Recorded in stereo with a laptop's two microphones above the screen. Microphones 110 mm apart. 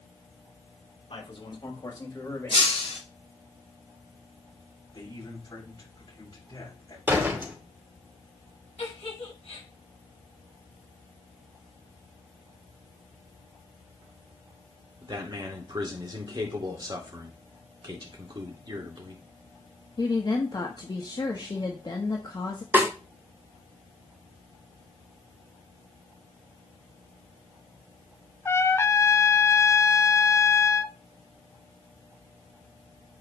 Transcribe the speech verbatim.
Life was once more coursing through her veins. They even threatened to put him to death. That man in prison is incapable of suffering, Keiji concluded irritably. Yuri then thought to be sure she had been the cause of...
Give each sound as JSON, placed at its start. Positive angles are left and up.
{"t": 1.1, "sound": "a man speaking", "side_deg": 55, "distance_m": 4.5}
{"t": 2.5, "sound": "breaking glass", "side_deg": 60, "distance_m": 4.0}
{"t": 4.9, "sound": "a man speaking", "side_deg": 45, "distance_m": 6.0}
{"t": 7.1, "sound": "a door slam", "side_deg": -20, "distance_m": 2.5}
{"t": 8.8, "sound": "a giggle", "side_deg": 65, "distance_m": 6.0}
{"t": 15.0, "sound": "a man speaking", "side_deg": -40, "distance_m": 2.0}
{"t": 20.0, "sound": "a woman speaking", "side_deg": 40, "distance_m": 1.1}
{"t": 22.7, "sound": "a snare drum", "side_deg": -15, "distance_m": 3.5}
{"t": 28.4, "sound": "a trumpet", "side_deg": 25, "distance_m": 0.6}